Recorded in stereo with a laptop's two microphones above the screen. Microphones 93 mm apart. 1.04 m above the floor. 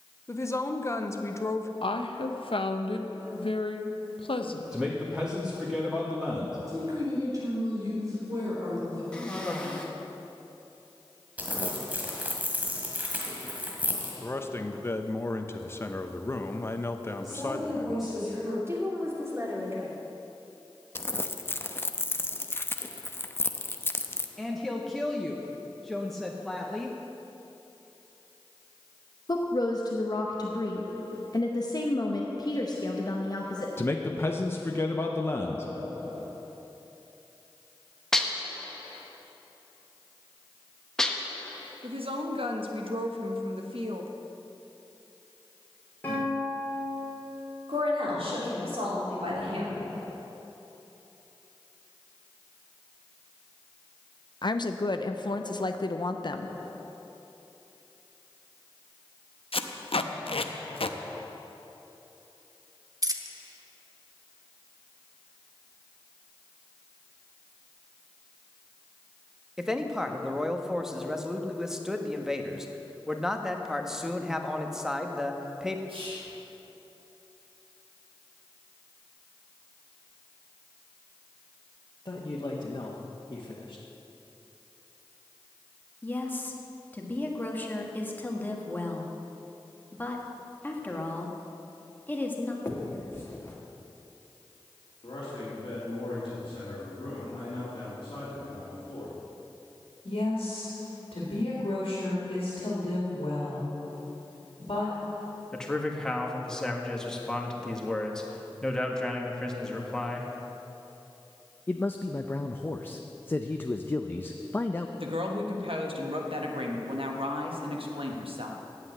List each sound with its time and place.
0.3 s a woman speaking: 30° left (ahead or behind), 0.8 m
1.8 s a woman speaking: 65° left (ahead or behind), 0.9 m
4.7 s a man speaking: 5° right (ahead or behind), 1.9 m
6.7 s a woman speaking: 40° right (ahead or behind), 3.5 m
9.1 s a cough: 10° left (ahead or behind), 1.9 m
11.4 s crumpling: 15° right (ahead or behind), 1.5 m
14.2 s a man speaking: 25° left (ahead or behind), 0.9 m
17.2 s a woman speaking: 5° right (ahead or behind), 4.5 m
18.7 s a woman speaking: 30° right (ahead or behind), 2.5 m
20.9 s crumpling: 25° left (ahead or behind), 0.6 m
24.4 s a woman speaking: centre (ahead or behind), 1.0 m
29.3 s a woman speaking: 45° left (ahead or behind), 0.7 m
33.8 s a man speaking: 25° left (ahead or behind), 0.5 m
38.1 s dishes clattering: 5° left (ahead or behind), 0.8 m
41.8 s a woman speaking: 75° right (ahead or behind), 1.2 m
46.0 s a guitar: 20° left (ahead or behind), 3.5 m
47.7 s a woman speaking: 80° right, 3.5 m
54.4 s a woman speaking: 50° left (ahead or behind), 0.5 m
59.5 s tape being pulled: 75° left (ahead or behind), 0.6 m
63.0 s a dropped coin: 40° right (ahead or behind), 0.7 m
69.6 s a man speaking: 5° right (ahead or behind), 1.1 m
75.9 s whispering: 70° right (ahead or behind), 3.5 m
82.0 s a man speaking: 45° left (ahead or behind), 1.5 m
86.0 s a woman speaking: 20° left (ahead or behind), 1.6 m
92.7 s a finger snap: 25° left (ahead or behind), 2 m
95.0 s a man speaking: 45° left (ahead or behind), 2.5 m
100.0 s a woman speaking: 70° left (ahead or behind), 2 m
105.5 s a man speaking: 5° left (ahead or behind), 1.6 m
111.7 s a man speaking: 20° left (ahead or behind), 0.5 m
115.0 s a woman speaking: 70° right (ahead or behind), 1.2 m